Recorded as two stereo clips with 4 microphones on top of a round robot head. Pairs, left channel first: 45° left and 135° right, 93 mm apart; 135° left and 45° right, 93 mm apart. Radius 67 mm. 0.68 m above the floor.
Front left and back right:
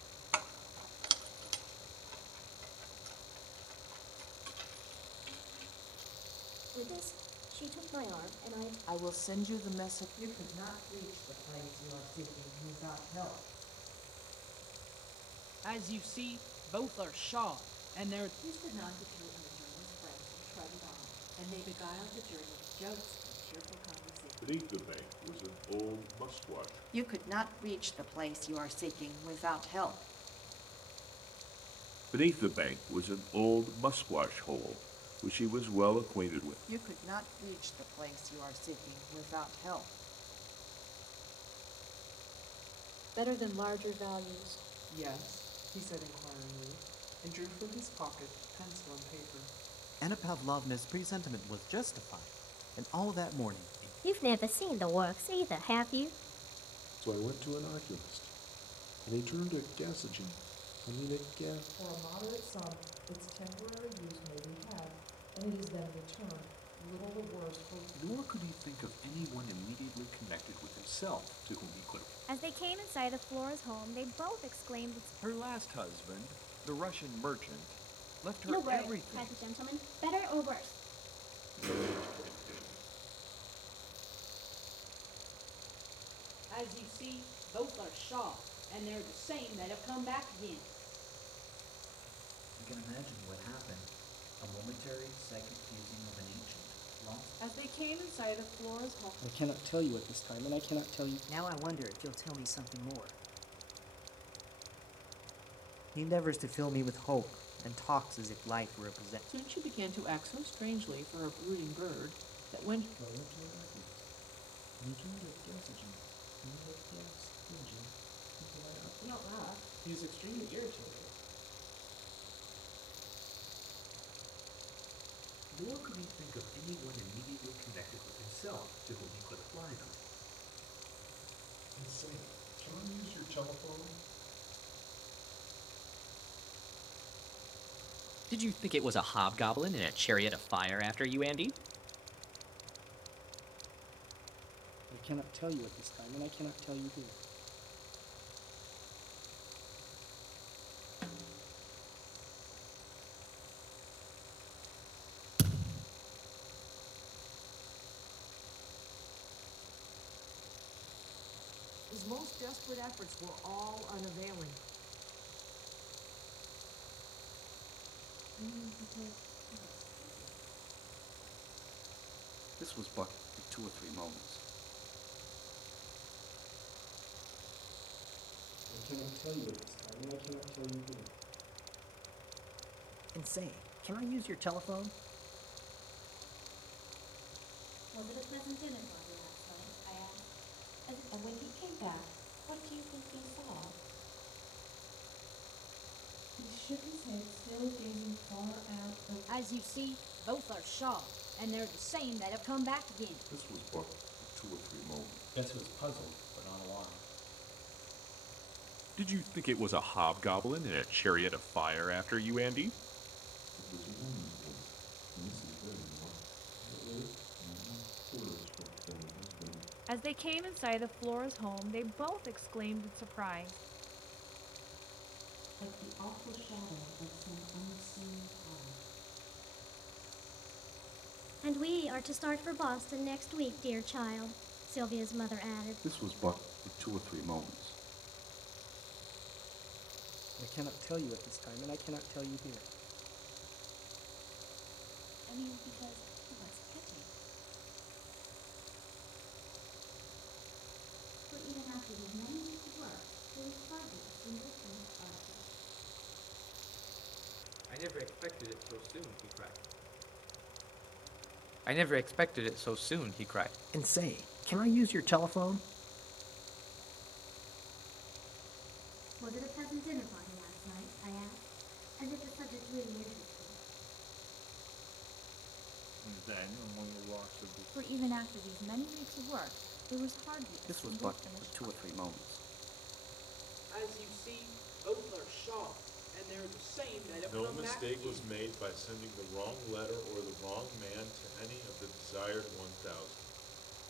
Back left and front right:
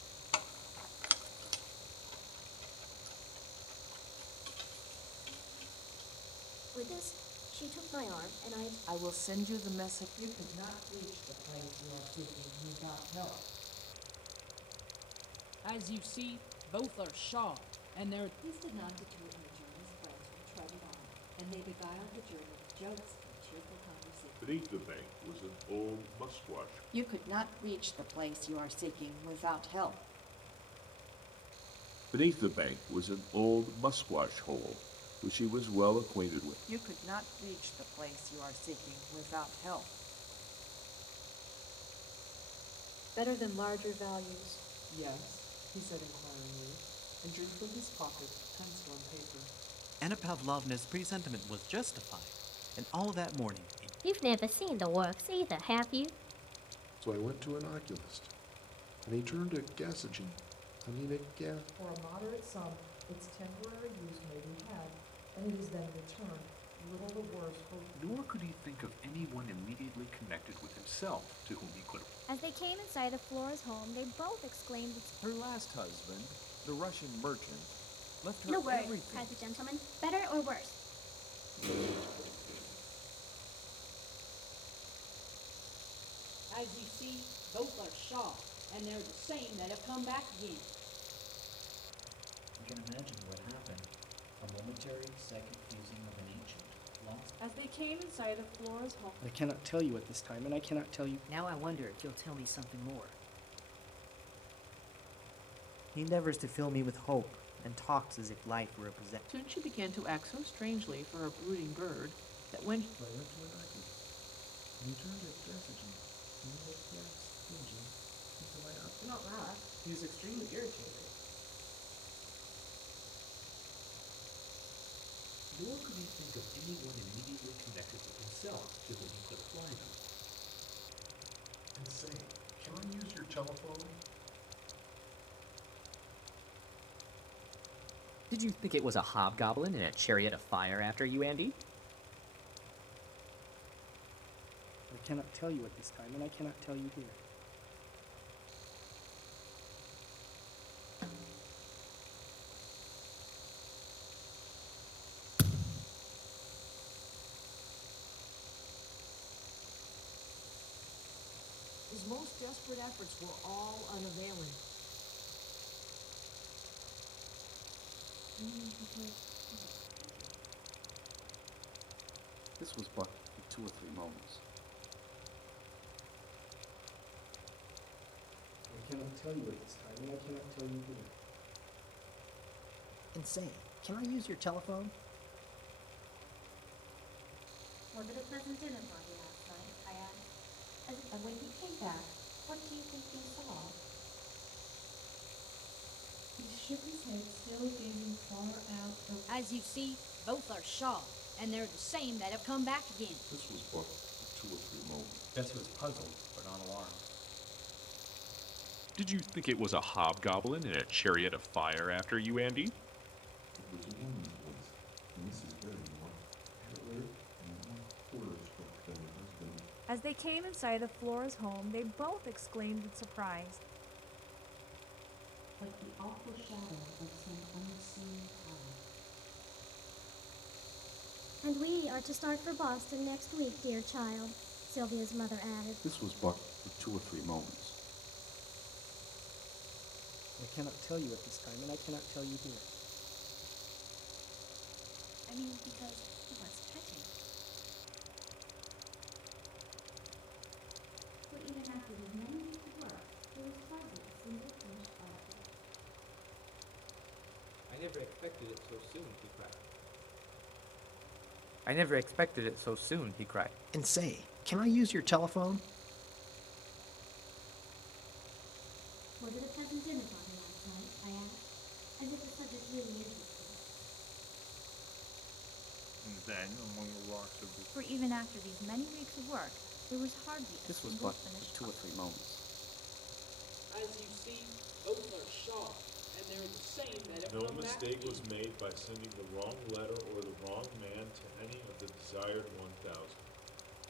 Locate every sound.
0.3 s keys jangling: 155° left, 0.8 m; by 6.1 s 65° right, 6.5 m
6.7 s a woman speaking: 130° right, 2.5 m
8.9 s a woman speaking: 10° left, 0.8 m
10.2 s a woman speaking: 15° right, 10 m
15.6 s a woman speaking: 145° left, 0.8 m
18.4 s a woman speaking: 70° right, 5.5 m
24.4 s a man speaking: 35° left, 2.5 m
26.9 s a woman speaking: 50° right, 1.5 m
32.1 s a man speaking: 75° right, 0.8 m
36.7 s a woman speaking: 100° right, 1.2 m
43.2 s a woman speaking: 175° right, 2 m
44.9 s a woman speaking: 80° right, 4 m
50.0 s a man speaking: 35° left, 0.6 m
54.0 s a woman speaking: 15° left, 0.7 m
57.0 s a man speaking: 50° left, 1.5 m
61.8 s a woman speaking: 20° left, 4 m
67.9 s a man speaking: 65° left, 1.4 m
72.3 s a woman speaking: 165° left, 0.7 m
75.2 s a man speaking: 150° left, 1.0 m
78.5 s a woman speaking: 130° right, 1.5 m
81.6 s a door slam: 70° right, 8 m
86.5 s a woman speaking: 50° right, 2.5 m
92.6 s a man speaking: 25° right, 8.5 m
97.4 s a woman speaking: straight ahead, 1.9 m
99.2 s a man speaking: 45° left, 1.1 m
101.3 s a man speaking: 15° left, 1.2 m
106.0 s a man speaking: 90° left, 0.9 m
109.3 s a woman speaking: 120° right, 1.5 m
113.0 s a man speaking: 55° left, 4 m
119.0 s a woman speaking: 20° left, 3.5 m
125.5 s a man speaking: 30° right, 7 m
131.8 s a man speaking: 40° left, 5.5 m
138.3 s a man speaking: 50° right, 0.6 m
144.9 s a man speaking: 160° right, 1.1 m
151.0 s a snare drum: 45° right, 1.3 m
155.4 s a thud: 115° right, 1.6 m
161.9 s a woman speaking: 170° left, 2 m
168.4 s a woman speaking: 40° right, 7 m
172.6 s a man speaking: 50° right, 1.1 m
178.7 s a man speaking: 10° left, 7.5 m
183.1 s a man speaking: 160° left, 0.9 m
187.9 s a woman speaking: 35° left, 5 m
191.1 s a woman speaking: 10° left, 5 m
196.4 s a woman speaking: 5° right, 4 m
199.3 s a woman speaking: 125° right, 1.2 m
203.3 s a man speaking: 15° right, 3.5 m
205.3 s a man speaking: 50° left, 3.5 m
209.0 s a man speaking: 115° right, 0.7 m
213.6 s a man speaking: 15° left, 7.5 m
219.9 s a woman speaking: 70° right, 0.6 m
225.6 s a woman speaking: 5° left, 5.5 m
231.4 s a woman speaking: 55° right, 1.0 m
235.8 s a man speaking: straight behind, 1.4 m
240.4 s a man speaking: 95° left, 0.8 m
245.3 s a woman speaking: 140° right, 2.0 m
251.3 s a woman speaking: 15° right, 9.5 m
257.7 s a man speaking: 40° right, 6.5 m
261.7 s a man speaking: 40° right, 0.6 m
263.7 s a man speaking: 45° left, 0.8 m
269.2 s a woman speaking: 75° right, 7.5 m
276.0 s a man speaking: 115° right, 1.2 m
277.8 s a woman speaking: 115° right, 1.2 m
280.7 s a man speaking: 165° left, 0.8 m
283.7 s a woman speaking: 60° right, 9.5 m
287.2 s a man speaking: 40° right, 2.5 m